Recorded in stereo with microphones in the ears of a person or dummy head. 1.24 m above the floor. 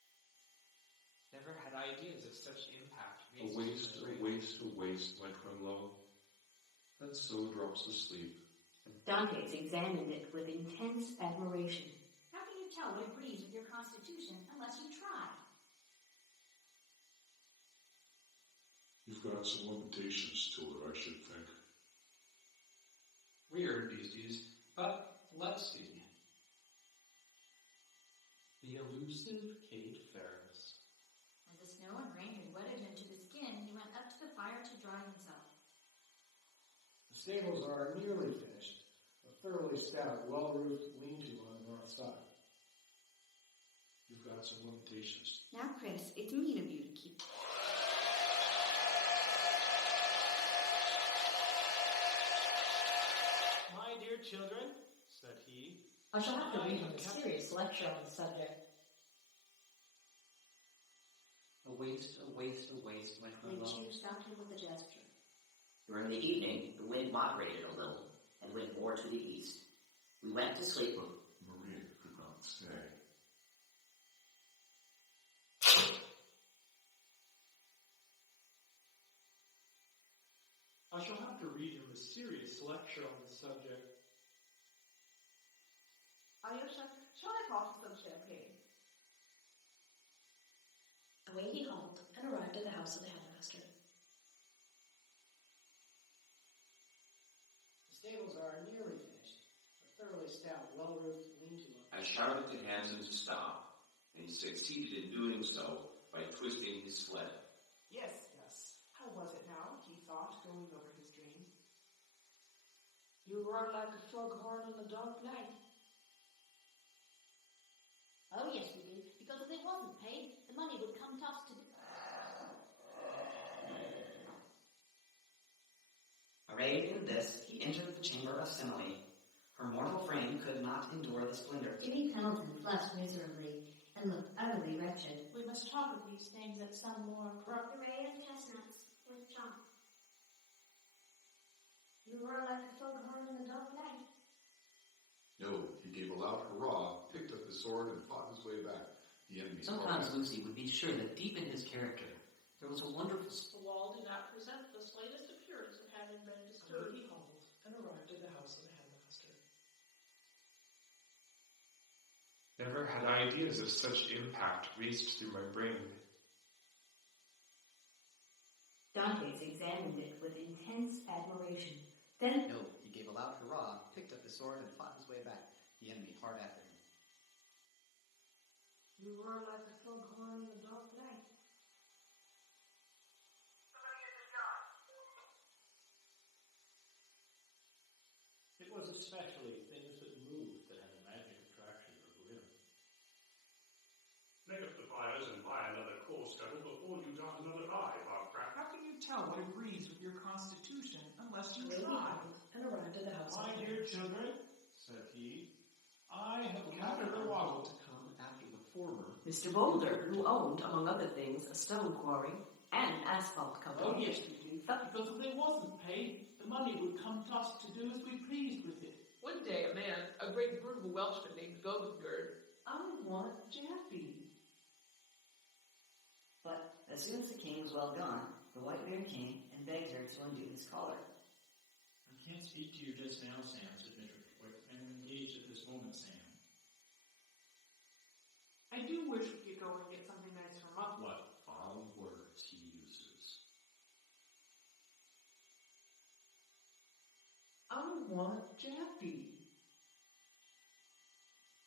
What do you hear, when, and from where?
1.3 s a man speaking: 5° right (ahead or behind), 0.6 m; by 4.4 s 55° left (ahead or behind), 1.6 m
3.4 s a man speaking: 75° left (ahead or behind), 1.1 m
9.1 s a woman speaking: 15° right (ahead or behind), 0.7 m
12.3 s a woman speaking: 25° right (ahead or behind), 0.8 m
19.1 s a man speaking: 25° right (ahead or behind), 0.6 m
23.5 s a man speaking: 65° left (ahead or behind), 1.5 m
28.6 s a woman speaking: 35° left (ahead or behind), 0.6 m
31.5 s a woman speaking: 85° left, 0.9 m
37.1 s a man speaking: 25° right (ahead or behind), 0.8 m
44.1 s a man speaking: 55° left (ahead or behind), 1.6 m
45.5 s a woman speaking: centre (ahead or behind), 0.6 m
47.2 s a hair dryer: 55° left (ahead or behind), 1.7 m
53.7 s a man speaking: 5° left (ahead or behind), 0.6 m
56.1 s a woman speaking: 75° left (ahead or behind), 0.6 m
61.6 s a man speaking: 55° right (ahead or behind), 0.8 m
63.4 s a woman speaking: 60° left (ahead or behind), 1.6 m
65.9 s a man speaking: 60° right (ahead or behind), 0.7 m
71.0 s a man speaking: 40° right (ahead or behind), 0.6 m
75.6 s tape being pulled: 65° left (ahead or behind), 0.6 m
80.9 s a woman speaking: 60° left (ahead or behind), 1.1 m
86.4 s a woman speaking: 25° left (ahead or behind), 0.6 m
91.3 s a woman speaking: 50° left (ahead or behind), 0.9 m
97.9 s a man speaking: 70° left (ahead or behind), 1.3 m
101.9 s a man speaking: 70° right (ahead or behind), 0.8 m
107.9 s a woman speaking: 30° left (ahead or behind), 1.0 m
113.3 s a woman speaking: 35° left (ahead or behind), 0.7 m
118.3 s a woman speaking: 40° left (ahead or behind), 0.5 m
121.7 s breathing: 35° right (ahead or behind), 1.1 m
126.5 s a man speaking: 75° left (ahead or behind), 1.3 m
131.8 s a woman speaking: 55° right (ahead or behind), 1.2 m
135.3 s a woman speaking: 50° left (ahead or behind), 1.3 m
137.7 s a woman speaking: 50° right (ahead or behind), 1.2 m
142.1 s a woman speaking: 55° left (ahead or behind), 1.3 m
145.4 s a man speaking: 20° right (ahead or behind), 0.8 m
149.6 s a man speaking: 40° left (ahead or behind), 0.8 m
153.5 s a woman speaking: 80° left, 1.4 m
156.6 s a woman speaking: 55° left (ahead or behind), 1.5 m
162.6 s a man speaking: 50° right (ahead or behind), 0.6 m
168.9 s a woman speaking: 55° left (ahead or behind), 1.4 m
172.5 s a man speaking: 80° left, 0.6 m
179.0 s a woman speaking: 75° right (ahead or behind), 0.6 m
183.7 s a man speaking: 40° right (ahead or behind), 1.0 m
188.6 s a man speaking: 10° right (ahead or behind), 0.5 m
194.5 s a man speaking: 50° right (ahead or behind), 1.1 m
198.6 s a woman speaking: 55° right (ahead or behind), 0.5 m
201.6 s a woman speaking: 70° right (ahead or behind), 0.6 m
203.2 s a man speaking: 20° right (ahead or behind), 1.0 m
206.7 s a man speaking: 20° left (ahead or behind), 0.5 m
209.2 s a woman speaking: 50° left (ahead or behind), 0.6 m
213.7 s a woman speaking: 65° left (ahead or behind), 1.2 m
219.2 s a woman speaking: centre (ahead or behind), 0.8 m
222.7 s a woman speaking: 45° left (ahead or behind), 0.9 m
226.4 s a man speaking: 30° right (ahead or behind), 0.7 m
232.1 s a man speaking: 50° right (ahead or behind), 1.2 m
238.7 s a woman speaking: 50° left (ahead or behind), 1.5 m
240.9 s a man speaking: 55° left (ahead or behind), 1.7 m
247.7 s a woman speaking: 45° left (ahead or behind), 0.8 m